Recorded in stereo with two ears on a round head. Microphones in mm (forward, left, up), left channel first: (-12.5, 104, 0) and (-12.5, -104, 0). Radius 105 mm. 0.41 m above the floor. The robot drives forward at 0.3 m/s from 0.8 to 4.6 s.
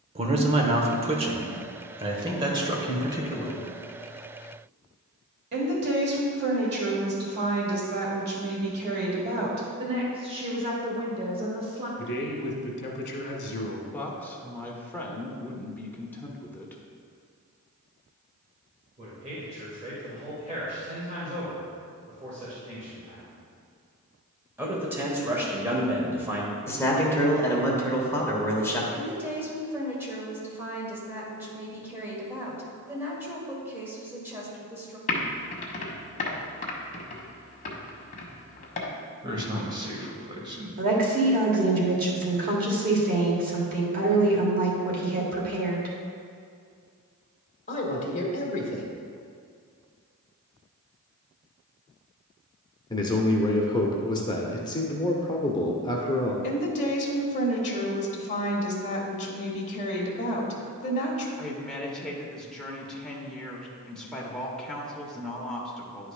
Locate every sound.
0.1 s a man speaking: 25° right (ahead or behind), 1.0 m; by 3.6 s 15° right (ahead or behind), 1.6 m
5.5 s a woman speaking: 45° right (ahead or behind), 1.8 m
9.8 s a woman speaking: 25° right (ahead or behind), 1.1 m
12.0 s a man speaking: 50° left (ahead or behind), 1.4 m
13.9 s a man speaking: 10° left (ahead or behind), 0.9 m
19.0 s a man speaking: 30° right (ahead or behind), 1.8 m
24.6 s a man speaking: 10° right (ahead or behind), 1.4 m
26.7 s a man speaking: 10° left (ahead or behind), 1.2 m
28.9 s a woman speaking: 10° right (ahead or behind), 1.8 m
35.1 s typing on a keyboard: 35° left (ahead or behind), 1.1 m
39.2 s a man speaking: 20° right (ahead or behind), 1.5 m
40.8 s a woman speaking: 40° right (ahead or behind), 1.6 m
47.7 s a man speaking: 35° left (ahead or behind), 1.5 m
52.9 s a man speaking: 20° left (ahead or behind), 0.8 m
56.4 s a woman speaking: 35° left (ahead or behind), 1.4 m
61.4 s a woman speaking: 5° left (ahead or behind), 1.1 m